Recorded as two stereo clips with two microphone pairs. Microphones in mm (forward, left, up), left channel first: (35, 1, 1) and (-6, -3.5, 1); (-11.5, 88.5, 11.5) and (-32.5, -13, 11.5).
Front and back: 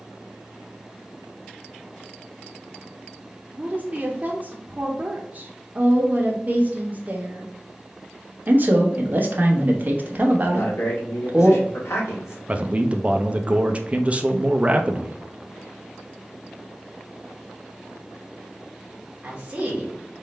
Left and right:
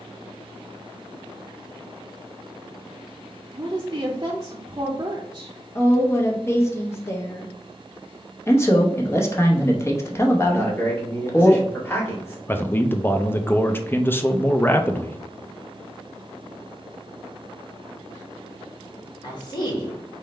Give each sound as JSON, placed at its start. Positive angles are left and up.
{"t": 3.5, "sound": "a woman speaking", "azimuth_deg": -140, "distance_m": 0.7}
{"t": 5.8, "sound": "a woman speaking", "azimuth_deg": 140, "distance_m": 1.0}
{"t": 8.5, "sound": "a man speaking", "azimuth_deg": 140, "distance_m": 1.1}
{"t": 10.5, "sound": "a man speaking", "azimuth_deg": 10, "distance_m": 1.8}
{"t": 12.5, "sound": "a man speaking", "azimuth_deg": 135, "distance_m": 0.6}
{"t": 19.2, "sound": "a woman speaking", "azimuth_deg": 120, "distance_m": 1.5}